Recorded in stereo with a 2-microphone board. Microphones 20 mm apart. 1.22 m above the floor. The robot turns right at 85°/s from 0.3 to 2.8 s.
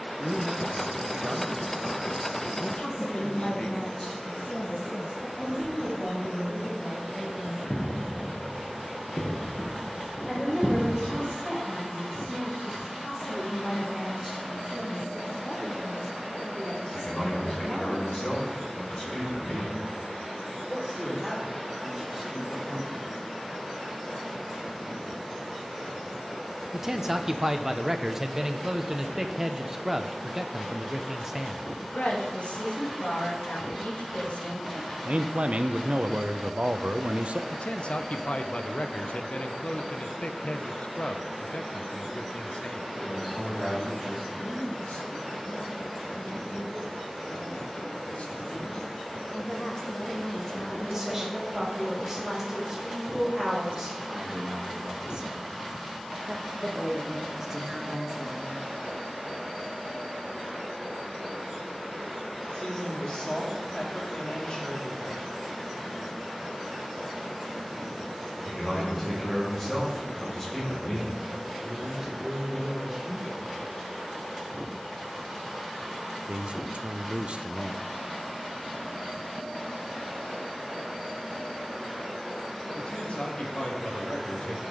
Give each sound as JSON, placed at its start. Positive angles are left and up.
{"t": 0.2, "sound": "a man speaking", "azimuth_deg": -160, "distance_m": 1.2}
{"t": 2.8, "sound": "a woman speaking", "side_deg": 25, "distance_m": 1.0}
{"t": 5.4, "sound": "a woman speaking", "side_deg": 20, "distance_m": 6.0}
{"t": 7.7, "sound": "footsteps", "side_deg": 15, "distance_m": 2.5}
{"t": 10.3, "sound": "a woman speaking", "side_deg": 20, "distance_m": 5.5}
{"t": 13.0, "sound": "a woman speaking", "side_deg": -15, "distance_m": 4.0}
{"t": 16.9, "sound": "a man speaking", "side_deg": 40, "distance_m": 4.0}
{"t": 20.5, "sound": "a man speaking", "side_deg": -10, "distance_m": 4.0}
{"t": 26.7, "sound": "a man speaking", "side_deg": -20, "distance_m": 0.6}
{"t": 31.9, "sound": "a woman speaking", "side_deg": 75, "distance_m": 2.0}
{"t": 35.0, "sound": "a man speaking", "side_deg": -75, "distance_m": 0.5}
{"t": 37.5, "sound": "a man speaking", "side_deg": 65, "distance_m": 0.7}
{"t": 42.9, "sound": "a man speaking", "side_deg": 20, "distance_m": 6.0}
{"t": 44.3, "sound": "a man speaking", "side_deg": 85, "distance_m": 1.5}
{"t": 49.3, "sound": "a woman speaking", "side_deg": 30, "distance_m": 2.0}
{"t": 50.7, "sound": "a woman speaking", "side_deg": -15, "distance_m": 4.0}
{"t": 54.1, "sound": "a man speaking", "side_deg": -45, "distance_m": 1.7}
{"t": 56.3, "sound": "a woman speaking", "side_deg": -20, "distance_m": 1.7}
{"t": 62.5, "sound": "a woman speaking", "side_deg": 45, "distance_m": 2.5}
{"t": 68.5, "sound": "a man speaking", "side_deg": 10, "distance_m": 5.0}
{"t": 71.6, "sound": "a man speaking", "side_deg": -15, "distance_m": 4.5}
{"t": 76.3, "sound": "a man speaking", "side_deg": -60, "distance_m": 0.6}
{"t": 82.8, "sound": "a man speaking", "side_deg": 75, "distance_m": 2.5}